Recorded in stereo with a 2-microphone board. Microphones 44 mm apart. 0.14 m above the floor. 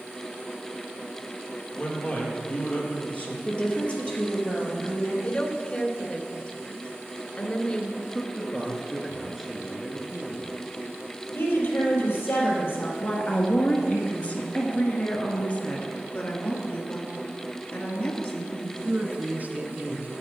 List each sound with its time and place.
1.8 s a man speaking: 35° left (ahead or behind), 3 m
3.5 s a woman speaking: 30° left (ahead or behind), 3.5 m
5.2 s a woman speaking: 30° left (ahead or behind), 1.3 m
8.0 s a man speaking: 5° right (ahead or behind), 1.6 m
11.3 s a woman speaking: 65° left (ahead or behind), 4.5 m
13.0 s a woman speaking: 35° left (ahead or behind), 1.4 m
16.1 s a woman speaking: 40° left (ahead or behind), 2 m
18.8 s a man speaking: 40° right (ahead or behind), 1.9 m